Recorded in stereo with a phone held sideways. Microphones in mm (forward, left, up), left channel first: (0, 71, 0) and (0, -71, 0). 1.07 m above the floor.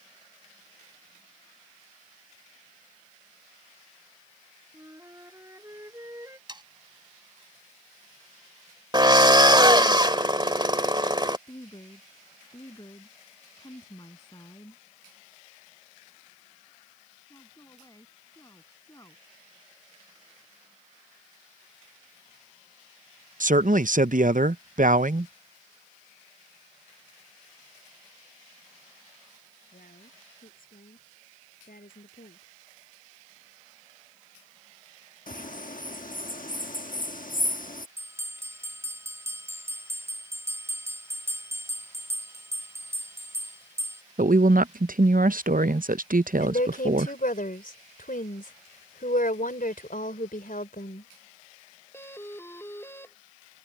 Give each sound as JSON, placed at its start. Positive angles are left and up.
{"t": 4.7, "sound": "a flute", "side_deg": -20}
{"t": 6.5, "sound": "sawing", "side_deg": -35}
{"t": 8.9, "sound": "a drill", "side_deg": -35}
{"t": 11.5, "sound": "a woman speaking", "side_deg": 30}
{"t": 17.3, "sound": "a man speaking", "side_deg": 25}
{"t": 23.4, "sound": "a man speaking", "side_deg": -70}
{"t": 29.7, "sound": "a woman speaking", "side_deg": 85}
{"t": 35.3, "sound": "a bird", "side_deg": 75}
{"t": 38.0, "sound": "a bell", "side_deg": -20}
{"t": 44.2, "sound": "a woman speaking", "side_deg": -80}
{"t": 46.4, "sound": "a woman speaking", "side_deg": 85}
{"t": 51.9, "sound": "a doorbell", "side_deg": 15}